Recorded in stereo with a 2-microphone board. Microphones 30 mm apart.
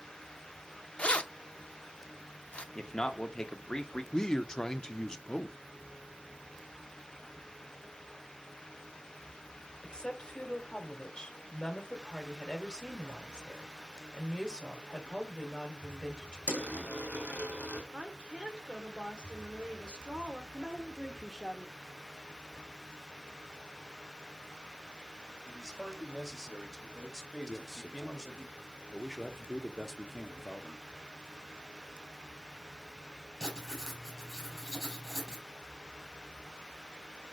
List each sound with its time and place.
1.0 s keys jangling: 35° left (ahead or behind), 0.6 m
2.8 s a man speaking: 20° left (ahead or behind), 0.9 m
4.1 s a man speaking: 20° left (ahead or behind), 0.6 m
9.8 s a woman speaking: 20° left (ahead or behind), 2 m
16.5 s a dropped coin: 70° right (ahead or behind), 2 m
17.9 s a woman speaking: 35° right (ahead or behind), 2.0 m
20.5 s a woman speaking: centre (ahead or behind), 1.0 m
25.5 s a man speaking: centre (ahead or behind), 3 m
27.5 s a man speaking: 5° left (ahead or behind), 0.8 m
33.4 s writing: 10° left (ahead or behind), 5 m